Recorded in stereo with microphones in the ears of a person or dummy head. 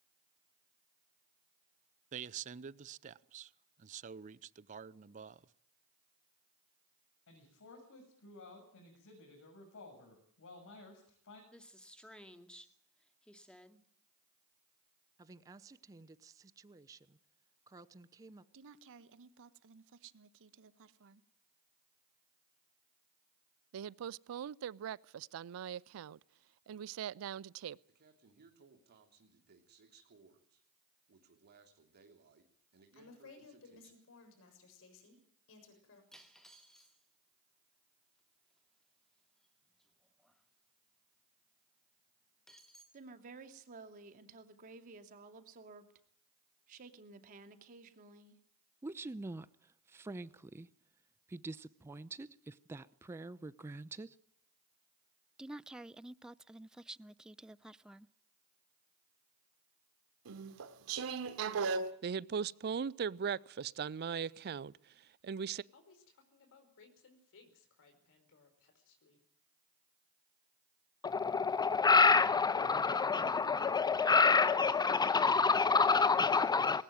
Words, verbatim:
They ascended the steps, and so reached the garden above. And he forthwith drew out and exhibited a revolver, while Myers, finding this is strange, he said. Having ascertained its situation, Carlton came up. Do not carry any thoughts of infliction with you to the platform. They had postponed their breakfast on my account, and we sat down to table. The captain here told Topsy to take six cords, which would last till daylight. And again, I'm afraid you have been misinformed, Master Stacy, answered Colonel. Simmer very slowly until the gravy is all absorbed, shaking the pan occasionally. Would you not, frankly, be disappointed if that prayer were granted? Do not carry any thoughts of infliction with you to the platform. Chewing apple. They had postponed their breakfast on my account, and we said... Always talking about grapes and figs, cried Pandora pettishly.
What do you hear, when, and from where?
2.1 s a man speaking: 40° right (ahead or behind), 0.7 m
7.3 s a man speaking: 75° left (ahead or behind), 7 m
11.5 s a woman speaking: centre (ahead or behind), 2.5 m
15.2 s a woman speaking: 20° right (ahead or behind), 0.9 m
18.5 s a woman speaking: 70° right (ahead or behind), 1.6 m
23.7 s a woman speaking: 70° right (ahead or behind), 0.6 m
27.9 s a man speaking: 40° right (ahead or behind), 3 m
32.9 s a woman speaking: 70° left (ahead or behind), 7 m
36.1 s cutlery clinking: 10° left (ahead or behind), 2.0 m
42.9 s a woman speaking: 50° right (ahead or behind), 2.5 m
48.8 s a woman speaking: 20° right (ahead or behind), 0.6 m
55.4 s a woman speaking: 10° right (ahead or behind), 0.5 m
60.2 s chewing: 70° right (ahead or behind), 1.8 m
62.0 s a woman speaking: 45° right (ahead or behind), 0.5 m
65.7 s a woman speaking: 70° left (ahead or behind), 4.5 m
71.0 s a bird: 25° left (ahead or behind), 0.6 m